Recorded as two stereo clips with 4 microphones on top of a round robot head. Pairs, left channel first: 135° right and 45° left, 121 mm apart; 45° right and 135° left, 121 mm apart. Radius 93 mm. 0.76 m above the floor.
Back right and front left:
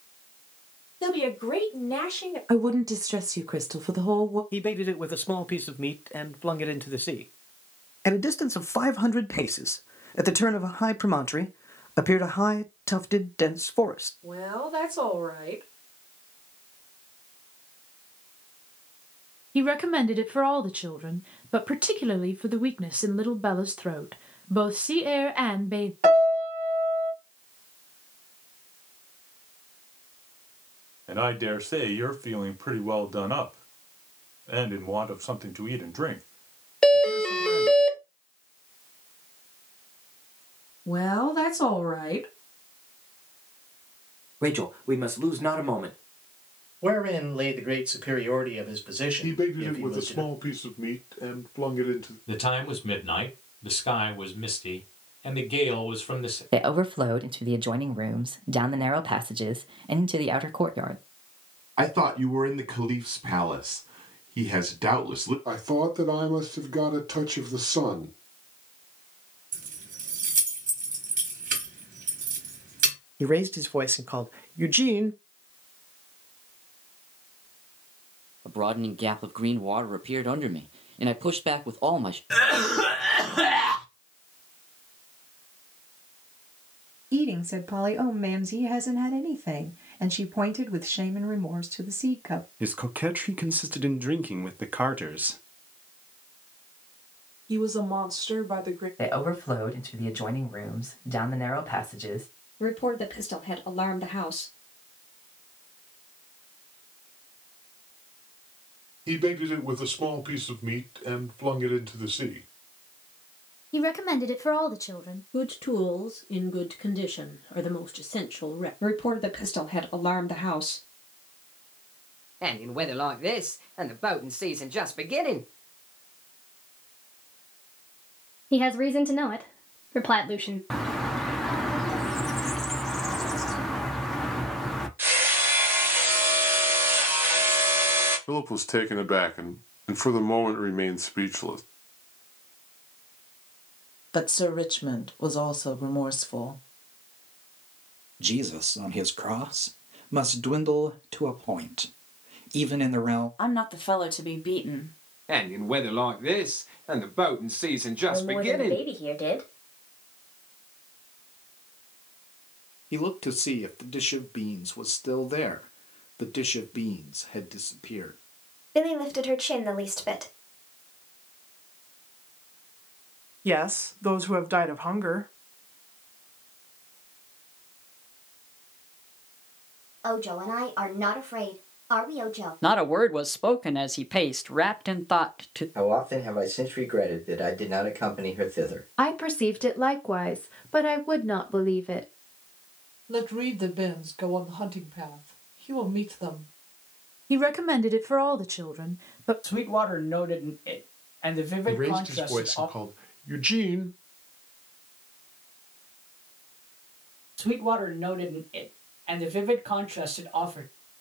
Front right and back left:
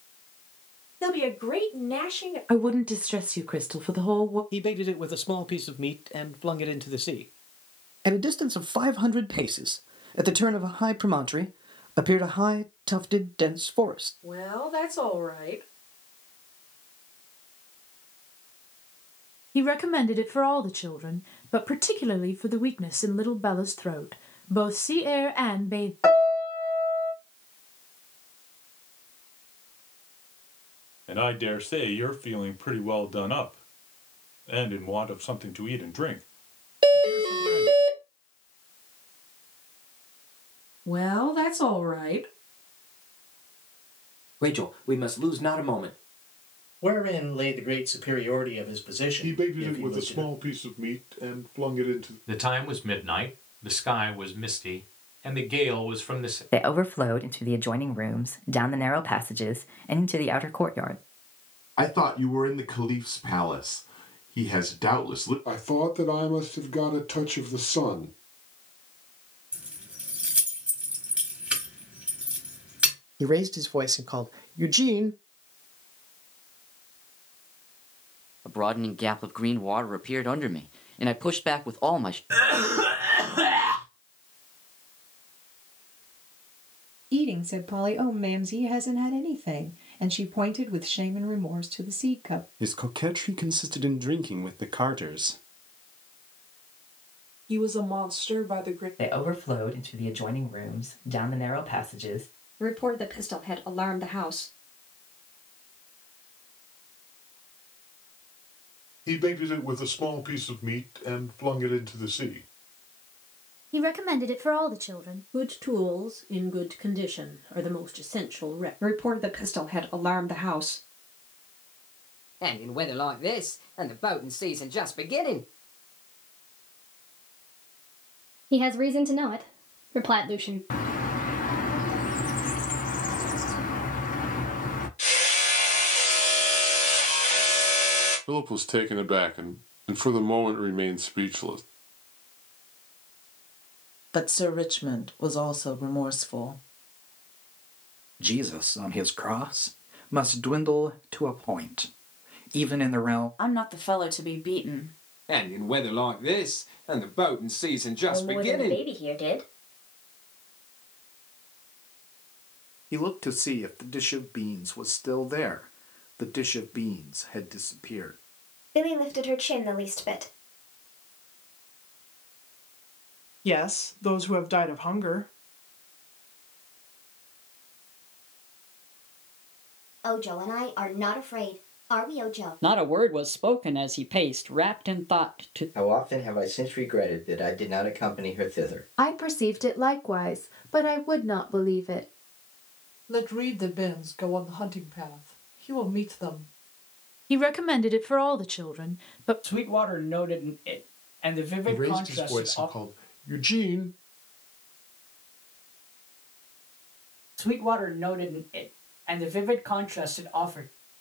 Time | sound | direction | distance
1.0 | a woman speaking | 110° right | 1.1 m
2.5 | a woman speaking | 65° left | 0.6 m
4.5 | a man speaking | 65° right | 0.6 m
8.1 | a man speaking | 165° left | 0.6 m
14.2 | a woman speaking | straight ahead | 2 m
19.6 | a woman speaking | 20° right | 0.7 m
26.0 | a piano | 20° left | 1.4 m
31.1 | a man speaking | 20° right | 0.9 m
36.8 | a doorbell | 145° left | 1.0 m
40.9 | a woman speaking | 80° right | 1.7 m
44.4 | a man speaking | 20° right | 1.3 m
46.8 | a man speaking | 35° right | 1.8 m
49.2 | a man speaking | 175° left | 0.8 m
52.3 | a man speaking | 145° right | 1.4 m
56.5 | a man speaking | 25° left | 0.7 m
61.8 | a man speaking | 5° left | 2 m
65.5 | a man speaking | 10° right | 1.4 m
69.5 | keys jangling | 55° left | 1.3 m
73.2 | a man speaking | 105° left | 0.5 m
78.5 | a man speaking | 35° left | 0.6 m
82.3 | a cough | 130° left | 0.9 m
87.1 | a woman speaking | 105° left | 1.3 m
92.6 | a man speaking | 115° left | 0.6 m
97.5 | a woman speaking | 95° left | 1.6 m
99.0 | a man speaking | 60° right | 1.9 m
102.6 | a woman speaking | 130° right | 1.0 m
109.1 | a man speaking | 10° left | 2.0 m
113.7 | a woman speaking | 175° right | 0.7 m
115.3 | a woman speaking | 165° right | 0.7 m
118.8 | a woman speaking | 155° right | 0.9 m
122.4 | a man speaking | 30° right | 0.8 m
128.5 | a woman speaking | 150° left | 0.7 m
130.7 | a bird | 50° right | 0.7 m
135.0 | hammering | 30° right | 1.3 m
138.3 | a man speaking | 165° left | 0.7 m
144.1 | a woman speaking | 90° right | 0.9 m
148.2 | a man speaking | 60° left | 0.8 m
153.4 | a woman speaking | 95° right | 0.9 m
155.3 | a man speaking | 30° right | 1.2 m
158.1 | a woman speaking | 70° right | 1.5 m
162.9 | a man speaking | 115° right | 0.9 m
168.8 | a woman speaking | 45° right | 1.7 m
173.4 | a woman speaking | 25° right | 0.7 m
180.0 | a woman speaking | 20° right | 1.8 m
182.6 | a man speaking | 135° left | 0.6 m
185.8 | a man speaking | 20° right | 1.6 m
189.0 | a woman speaking | 70° right | 0.9 m
193.1 | a woman speaking | 15° left | 1.7 m
197.3 | a woman speaking | 30° left | 0.6 m
199.4 | a man speaking | 75° right | 1.5 m
201.7 | a man speaking | 30° right | 1.0 m
207.4 | a man speaking | 75° left | 1.5 m